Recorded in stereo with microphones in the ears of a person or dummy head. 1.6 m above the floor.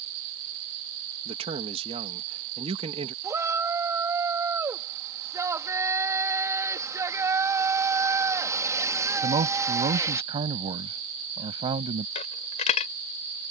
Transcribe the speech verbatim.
The term is young, and you can enter... Woo! Selfish sugar! The most ferocious carnivores are found in the...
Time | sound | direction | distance
1.2 | a man speaking | 35° right (ahead or behind) | ?
3.2 | a shout | 15° right (ahead or behind) | ?
9.2 | a man speaking | 30° right (ahead or behind) | ?
12.2 | a dropped coin | 45° left (ahead or behind) | ?